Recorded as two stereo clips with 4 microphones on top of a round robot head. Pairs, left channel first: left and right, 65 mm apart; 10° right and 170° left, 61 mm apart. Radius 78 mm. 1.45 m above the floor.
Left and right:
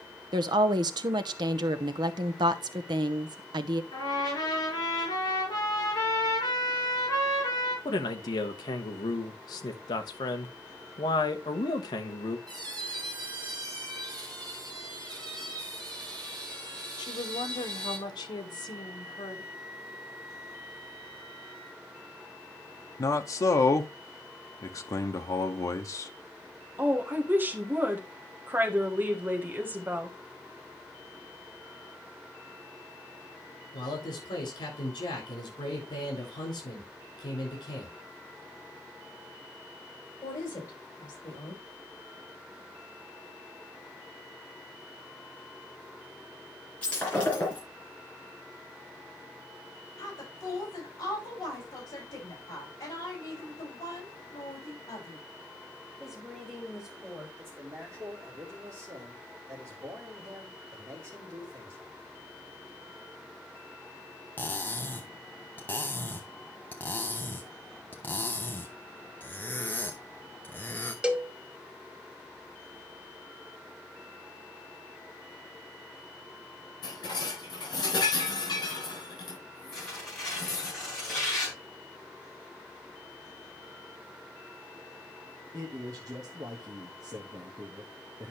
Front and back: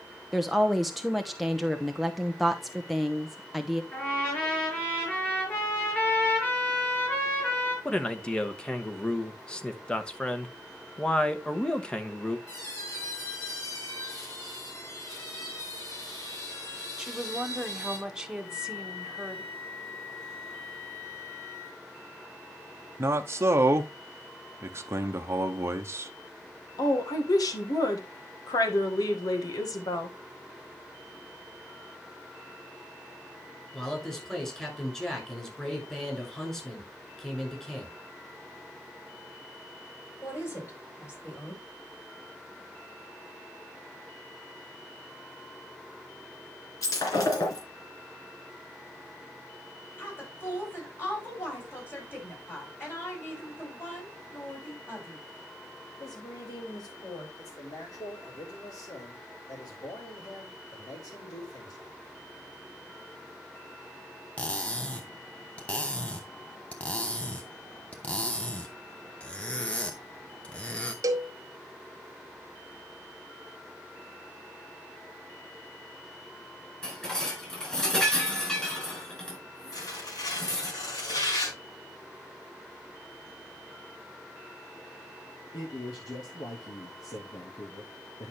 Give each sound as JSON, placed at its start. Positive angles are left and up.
{"t": 0.3, "sound": "a woman speaking", "azimuth_deg": -105, "distance_m": 0.8}
{"t": 3.9, "sound": "a trumpet", "azimuth_deg": 50, "distance_m": 5.0}
{"t": 7.8, "sound": "a man speaking", "azimuth_deg": 60, "distance_m": 1.1}
{"t": 12.5, "sound": "a squeak", "azimuth_deg": -55, "distance_m": 2.5}
{"t": 17.0, "sound": "a woman speaking", "azimuth_deg": 85, "distance_m": 1.5}
{"t": 18.4, "sound": "a flute", "azimuth_deg": 40, "distance_m": 3.5}
{"t": 23.0, "sound": "a man speaking", "azimuth_deg": 120, "distance_m": 0.8}
{"t": 26.8, "sound": "a woman speaking", "azimuth_deg": -30, "distance_m": 1.7}
{"t": 33.7, "sound": "a man speaking", "azimuth_deg": 65, "distance_m": 6.0}
{"t": 40.2, "sound": "a woman speaking", "azimuth_deg": 35, "distance_m": 7.5}
{"t": 46.8, "sound": "breaking glass", "azimuth_deg": 10, "distance_m": 3.0}
{"t": 50.0, "sound": "a woman speaking", "azimuth_deg": 40, "distance_m": 7.0}
{"t": 56.0, "sound": "a woman speaking", "azimuth_deg": -10, "distance_m": 4.5}
{"t": 57.4, "sound": "a man speaking", "azimuth_deg": -35, "distance_m": 4.0}
{"t": 64.4, "sound": "cutlery clinking", "azimuth_deg": 35, "distance_m": 0.6}
{"t": 71.0, "sound": "a cowbell", "azimuth_deg": -165, "distance_m": 1.5}
{"t": 76.8, "sound": "dishes clattering", "azimuth_deg": 65, "distance_m": 7.5}
{"t": 79.7, "sound": "tearing paper", "azimuth_deg": 5, "distance_m": 4.5}
{"t": 85.5, "sound": "a man speaking", "azimuth_deg": -45, "distance_m": 1.4}